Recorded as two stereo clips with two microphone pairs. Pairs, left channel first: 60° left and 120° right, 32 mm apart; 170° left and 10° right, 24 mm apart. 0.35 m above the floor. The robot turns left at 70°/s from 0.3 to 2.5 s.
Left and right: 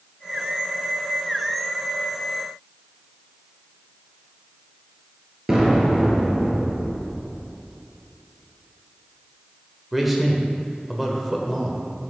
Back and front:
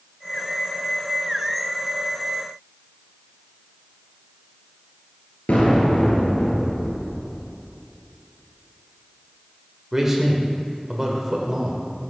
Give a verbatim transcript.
Gray snake, about a foot long.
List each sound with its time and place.
5.5 s an explosion: 170° left, 2 m
9.9 s a man speaking: 30° right, 1.3 m